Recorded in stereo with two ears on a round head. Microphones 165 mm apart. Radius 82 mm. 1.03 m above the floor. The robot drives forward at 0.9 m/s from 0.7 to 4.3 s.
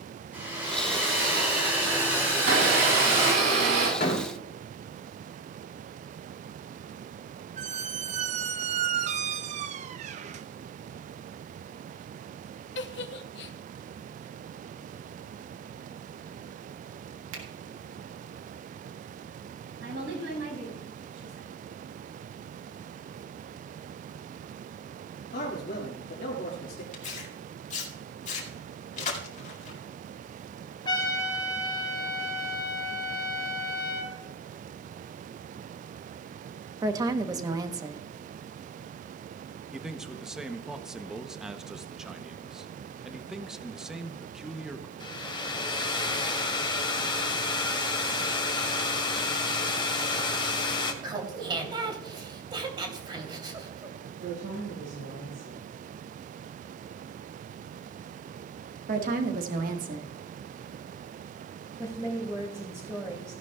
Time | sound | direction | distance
0.3 | a hair dryer | 10° right (ahead or behind) | 5.5 m
2.4 | a blender | 70° right (ahead or behind) | 5 m
4.0 | a door slam | 45° left (ahead or behind) | 3.5 m
7.6 | a squeak | 40° right (ahead or behind) | 0.6 m
12.8 | a giggle | 70° left (ahead or behind) | 0.9 m
17.3 | a finger snap | 85° right | 2.5 m
19.8 | a woman speaking | 75° right (ahead or behind) | 7 m
25.3 | a man speaking | 50° left (ahead or behind) | 2 m
26.9 | tearing paper | 45° left (ahead or behind) | 2 m
30.9 | a trumpet | 25° left (ahead or behind) | 3 m
36.8 | a woman speaking | 20° right (ahead or behind) | 1.0 m
39.7 | a man speaking | 5° right (ahead or behind) | 0.8 m
45.0 | a hair dryer | 25° left (ahead or behind) | 1.3 m
51.0 | laughter | 25° right (ahead or behind) | 3 m
54.2 | a woman speaking | 60° right (ahead or behind) | 6 m
58.9 | a woman speaking | 50° right (ahead or behind) | 1.6 m
61.8 | a woman speaking | 15° right (ahead or behind) | 4.5 m